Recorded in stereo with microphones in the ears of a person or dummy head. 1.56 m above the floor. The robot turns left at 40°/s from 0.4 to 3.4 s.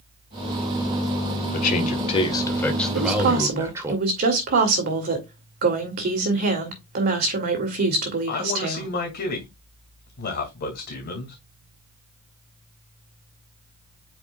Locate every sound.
1.5 s a man speaking: 55° left, 2 m; by 3.9 s 20° right, 2 m
2.9 s a woman speaking: 65° right (ahead or behind), 2 m; by 8.9 s 45° right (ahead or behind), 2 m
8.3 s a man speaking: 60° left (ahead or behind), 2 m